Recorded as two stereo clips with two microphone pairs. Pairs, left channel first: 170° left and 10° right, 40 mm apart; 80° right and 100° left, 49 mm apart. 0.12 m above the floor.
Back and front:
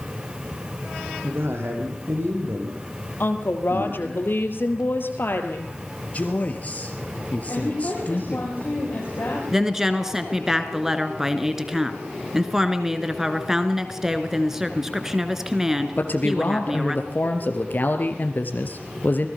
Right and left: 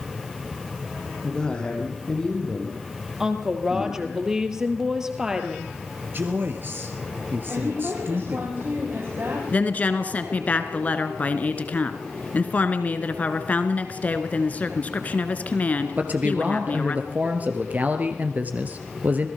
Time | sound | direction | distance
1.2 | a man speaking | 5° right | 6 m
3.2 | a woman speaking | 175° left | 2.5 m
6.1 | a man speaking | 130° left | 2 m
7.5 | a woman speaking | 140° left | 5.5 m
9.5 | a woman speaking | 80° right | 1.8 m
16.0 | a man speaking | 145° left | 1.7 m